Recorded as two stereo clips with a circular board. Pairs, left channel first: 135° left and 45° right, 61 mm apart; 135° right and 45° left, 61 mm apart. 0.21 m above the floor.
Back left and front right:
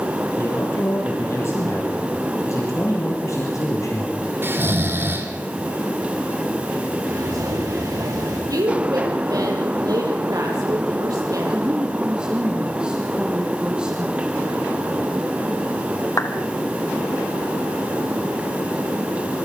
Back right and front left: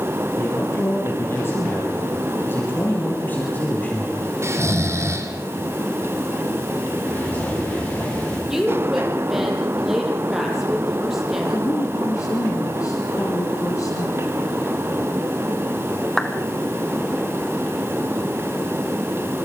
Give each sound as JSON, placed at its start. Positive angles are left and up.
{"t": 0.4, "sound": "a man speaking", "azimuth_deg": 180, "distance_m": 7.5}
{"t": 4.4, "sound": "snoring", "azimuth_deg": 5, "distance_m": 2.0}
{"t": 7.0, "sound": "footsteps", "azimuth_deg": -70, "distance_m": 7.5}
{"t": 8.5, "sound": "a woman speaking", "azimuth_deg": -40, "distance_m": 6.5}
{"t": 11.5, "sound": "a woman speaking", "azimuth_deg": -120, "distance_m": 2.5}
{"t": 16.2, "sound": "a clap", "azimuth_deg": 145, "distance_m": 1.8}